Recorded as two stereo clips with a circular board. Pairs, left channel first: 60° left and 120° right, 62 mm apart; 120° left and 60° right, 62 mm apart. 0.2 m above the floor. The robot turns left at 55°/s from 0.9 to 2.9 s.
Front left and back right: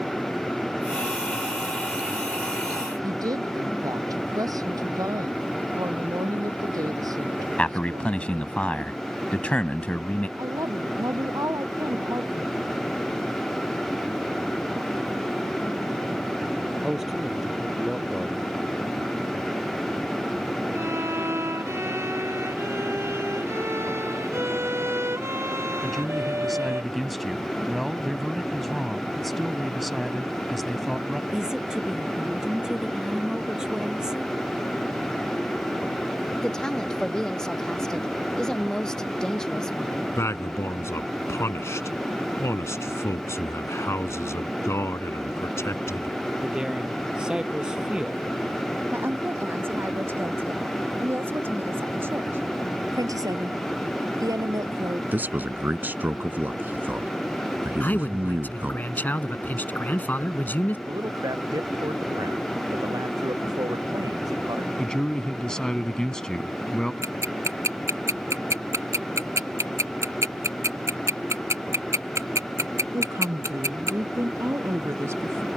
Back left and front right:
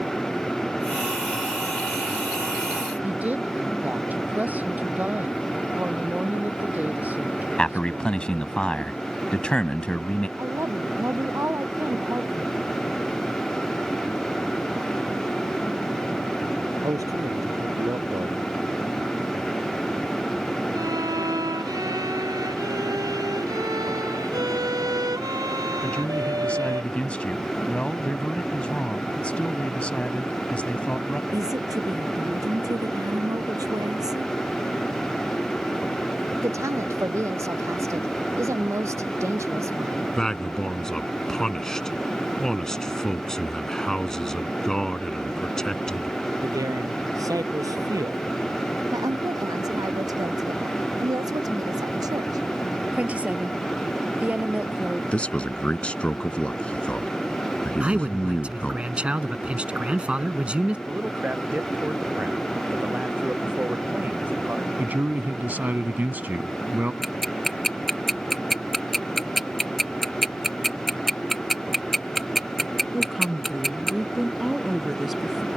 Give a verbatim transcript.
After replenishing the fire, determined to remake. I love you, and I'll do all I can to help you. I was too. The jury had decided against you. Well, their verdict was wrong, but still they decided as they thought right. Is it to be abandoned to the animal which ways? The talent for being sarcastic is a most dangerous one. Vagabonds are punished. Honest folks who have houses are guarded and protected. The daring Cypress Field. My uncle Anne's and I were to go together, and we also attended a second church. twenty-seven. Vienna Milk Road. This was a great stroke of luck, he thought. I wouldn't like to be the grandchild of a pinched grandfather, would you, Miss? A little fat dip toward the ground, but the lad threw up the forward plane as he caught it. The jury had decided against you. Well... We've come through. We've been all over this before.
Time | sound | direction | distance
3.0 | a woman speaking | 125° right | ?
7.6 | a man speaking | 80° left | ?
10.4 | a woman speaking | 105° right | ?
16.8 | a man speaking | 35° right | ?
20.7 | a violin | 75° right | ?
25.8 | a man speaking | 150° left | ?
31.3 | a woman speaking | 40° right | ?
36.4 | a woman speaking | 20° right | ?
40.2 | a man speaking | 40° left | ?
46.4 | a man speaking | 45° right | ?
48.9 | a woman speaking | 65° right | ?
52.9 | a woman speaking | 125° right | ?
55.1 | a man speaking | 170° right | ?
57.8 | a man speaking | 5° left | ?
60.9 | a man speaking | 125° right | ?
64.8 | a man speaking | 15° right | ?
67.0 | ticking | 150° right | ?
72.9 | a woman speaking | 145° right | ?